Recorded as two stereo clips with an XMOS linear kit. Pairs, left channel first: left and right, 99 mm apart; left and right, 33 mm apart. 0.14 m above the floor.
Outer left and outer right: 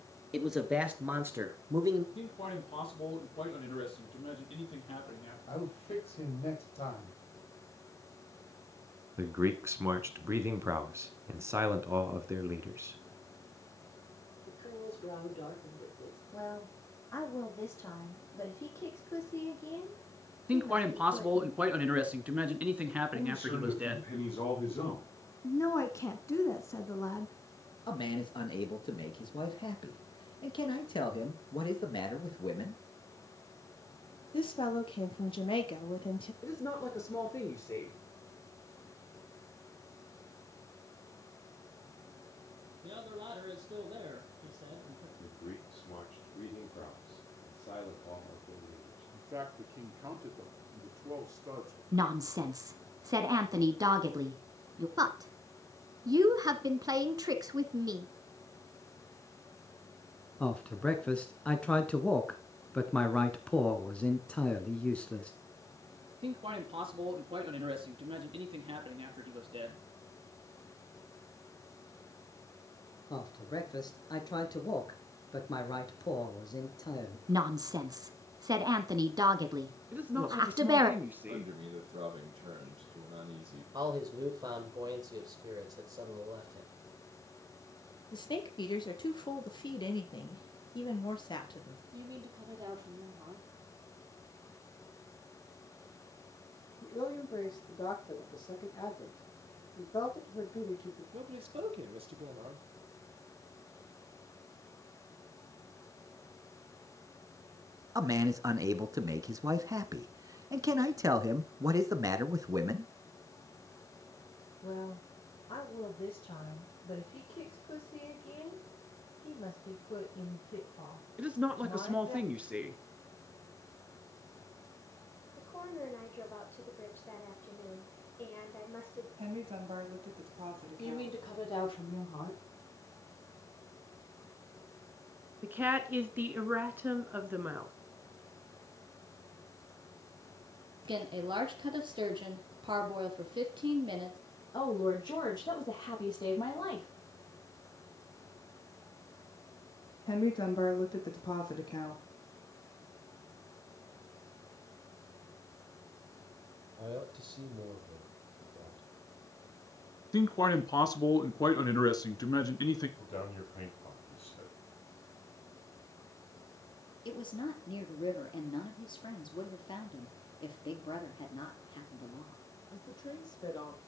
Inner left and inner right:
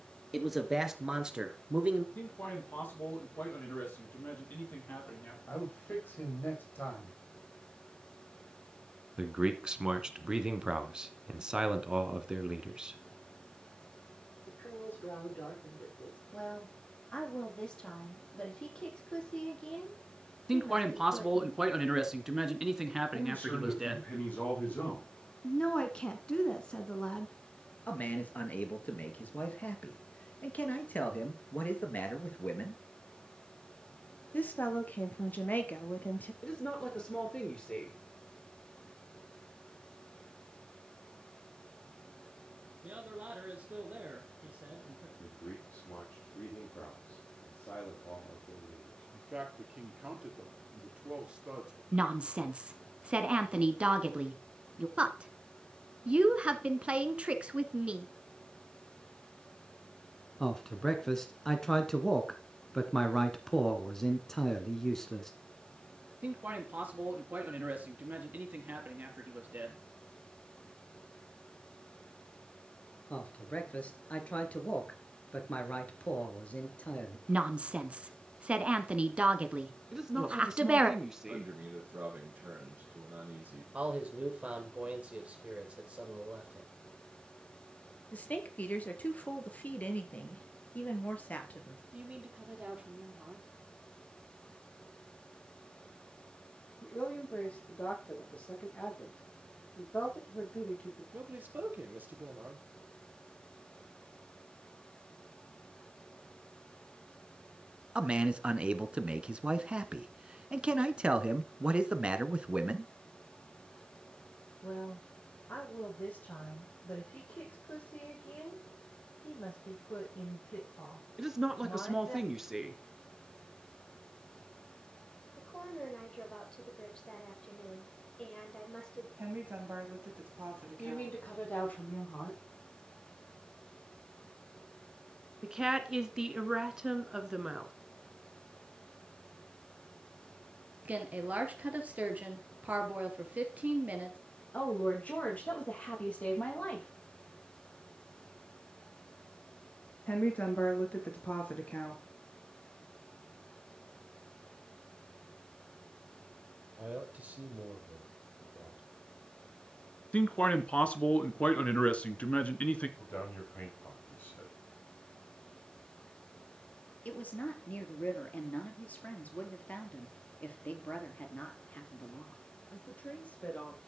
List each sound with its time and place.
0.3 s a man speaking: centre (ahead or behind), 2.5 m; by 2.0 s 40° right (ahead or behind), 2 m
2.1 s a man speaking: 65° left (ahead or behind), 6 m
5.5 s a man speaking: 80° left, 7 m
9.2 s a man speaking: 25° right (ahead or behind), 1.7 m
14.5 s a woman speaking: 75° left (ahead or behind), 8 m
16.3 s a woman speaking: 30° left (ahead or behind), 4.5 m
20.5 s a man speaking: 15° right (ahead or behind), 1.8 m
23.1 s a man speaking: 65° left (ahead or behind), 7.5 m
25.4 s a woman speaking: 30° left (ahead or behind), 1.4 m
27.9 s a man speaking: 55° left (ahead or behind), 2.5 m
34.3 s a woman speaking: 60° left (ahead or behind), 2.5 m
36.4 s a woman speaking: 30° left (ahead or behind), 2.5 m
42.8 s a man speaking: 50° right (ahead or behind), 2.5 m
45.2 s a man speaking: 75° left (ahead or behind), 5 m
49.1 s a man speaking: 30° right (ahead or behind), 3.5 m
51.9 s a woman speaking: 35° right (ahead or behind), 1.7 m
55.0 s a woman speaking: 40° right (ahead or behind), 1.5 m
60.4 s a man speaking: 10° left (ahead or behind), 1.4 m
66.2 s a man speaking: 60° right (ahead or behind), 3.5 m
73.1 s a man speaking: 45° left (ahead or behind), 3 m
77.3 s a woman speaking: 40° right (ahead or behind), 1.4 m
79.9 s a woman speaking: 15° right (ahead or behind), 1.5 m
81.3 s a man speaking: 65° right (ahead or behind), 4 m
83.7 s a man speaking: 40° right (ahead or behind), 4 m
88.1 s a woman speaking: 50° left (ahead or behind), 2.5 m
91.9 s a woman speaking: 40° right (ahead or behind), 4 m
96.8 s a man speaking: 45° left (ahead or behind), 6 m
101.1 s a man speaking: 70° right (ahead or behind), 3.5 m
108.0 s a man speaking: 35° right (ahead or behind), 1.4 m
114.6 s a woman speaking: 65° left (ahead or behind), 8 m
121.2 s a woman speaking: 10° right (ahead or behind), 1.7 m
125.4 s a woman speaking: 25° left (ahead or behind), 5 m
129.2 s a woman speaking: 70° right (ahead or behind), 4 m
130.8 s a woman speaking: 55° left (ahead or behind), 6.5 m
135.4 s a woman speaking: 20° right (ahead or behind), 2.0 m
140.8 s a woman speaking: 55° right (ahead or behind), 3.5 m
144.5 s a woman speaking: 50° left (ahead or behind), 6.5 m
150.1 s a woman speaking: 50° left (ahead or behind), 2.5 m
156.8 s a man speaking: 50° right (ahead or behind), 4 m
160.1 s a man speaking: 40° left (ahead or behind), 1.4 m
163.0 s a man speaking: 80° left, 8 m
167.1 s a woman speaking: 55° left (ahead or behind), 2.5 m
172.7 s a woman speaking: 45° left (ahead or behind), 3.5 m